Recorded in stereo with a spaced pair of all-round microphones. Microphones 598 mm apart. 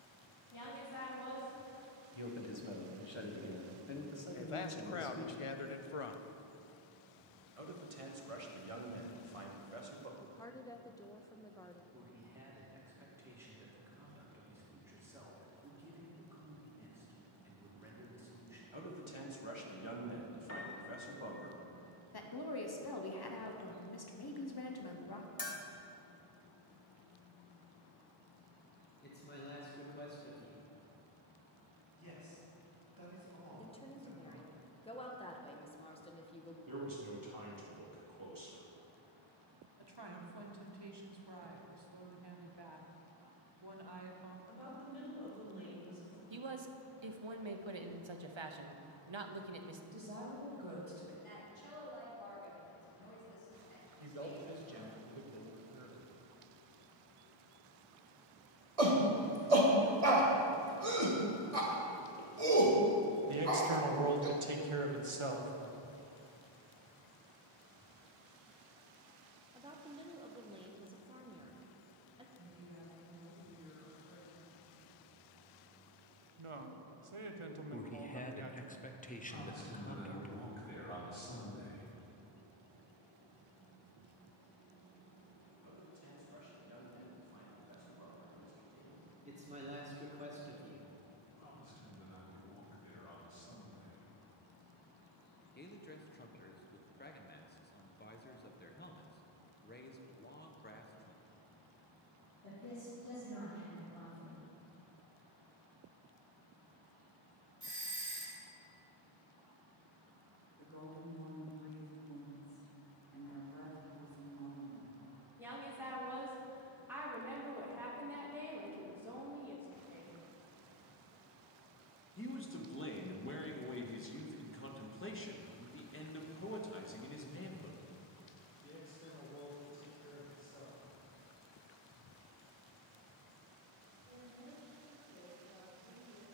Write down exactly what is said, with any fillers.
He opened his mouth and shut it again. A vast crowd which gathered in front. Out of the tents rushed the young men to find Professor Butler. Parted at the door from the garden. For he had an expectation that the conduct of his future self would give him the convenience and would render the solution. Out of the tents rushed the young men to find Professor Butler. That glorious spell we had out on Mister Magon's ranch on the rock. It's my last request of you. Yes, that is all. He turns to Mary. Go out that way, Miss Marston, if you will. There was no time to look closer. A triumph when temptation's bride was slowly handed back. One eye upon about the middle of the lane was. He was, if one may put it in such a fashion, not looking at Miss Desirable Goods to it. That cello-like bargain was noiseless. He belted his gem with the little nerve. The external world would take care of itself. About the middle of the lane was a farmyard. No, say a gentleman. For he had an expectation that the conduct would walk there on a Sunday. It's my last request of you. Promised him that I would walk there on a Sunday. Gaily dressed trumpeters with dragon masks on the visors of their helmets raised long brass trumpets. But this does not hang off me. The golden morning raised wings, and my blood was in my womb. Young as I was, I remember what happened that day like it was only yesterday. He was to blame in wearing away his youth in contemplation with the end of poetizing in his manhood. The external world will take care of itself.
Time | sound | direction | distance
0.5 | a woman speaking | 50° left (ahead or behind) | 3 m
2.1 | a man speaking | 45° left (ahead or behind) | 1.2 m
4.3 | a man speaking | 60° left (ahead or behind) | 0.7 m
7.6 | a man speaking | 65° right (ahead or behind) | 1.2 m
10.2 | a woman speaking | 5° left (ahead or behind) | 0.6 m
11.9 | a man speaking | 5° right (ahead or behind) | 2 m
18.7 | a man speaking | 50° left (ahead or behind) | 1.5 m
20.5 | a piano | 25° left (ahead or behind) | 1.3 m
22.1 | a woman speaking | 40° left (ahead or behind) | 0.8 m
25.4 | a bell | 85° left | 1.3 m
29.0 | a man speaking | 15° left (ahead or behind) | 1.4 m
32.0 | a man speaking | 35° right (ahead or behind) | 3 m
33.6 | a woman speaking | 10° left (ahead or behind) | 1.0 m
36.7 | a man speaking | 35° right (ahead or behind) | 1.9 m
39.8 | a woman speaking | 40° right (ahead or behind) | 1.2 m
44.5 | a woman speaking | 75° left (ahead or behind) | 3.5 m
46.3 | a man speaking | 50° right (ahead or behind) | 0.8 m
49.9 | a woman speaking | 80° right | 1.9 m
51.2 | a woman speaking | 55° left (ahead or behind) | 2.5 m
54.0 | a man speaking | 70° right (ahead or behind) | 1.4 m
58.8 | a shout | 70° right (ahead or behind) | 1.9 m
63.3 | a man speaking | 55° right (ahead or behind) | 1.1 m
69.5 | a woman speaking | 10° right (ahead or behind) | 0.9 m
72.3 | a woman speaking | 10° right (ahead or behind) | 3 m
76.4 | a woman speaking | 55° right (ahead or behind) | 0.9 m
77.7 | a man speaking | 15° left (ahead or behind) | 0.7 m
79.3 | a man speaking | 50° left (ahead or behind) | 3 m
85.6 | a man speaking | 45° left (ahead or behind) | 3.5 m
89.2 | a man speaking | 10° right (ahead or behind) | 1.3 m
91.4 | a man speaking | 75° left (ahead or behind) | 2.5 m
95.5 | a man speaking | 15° left (ahead or behind) | 0.8 m
102.4 | a woman speaking | 55° left (ahead or behind) | 3.5 m
107.6 | a doorbell | 35° left (ahead or behind) | 3 m
110.6 | a woman speaking | 25° left (ahead or behind) | 2.5 m
115.4 | a woman speaking | 5° right (ahead or behind) | 2 m
122.2 | a man speaking | 20° left (ahead or behind) | 1.1 m
128.6 | a man speaking | 20° left (ahead or behind) | 1.8 m
134.0 | a woman speaking | 50° left (ahead or behind) | 3.5 m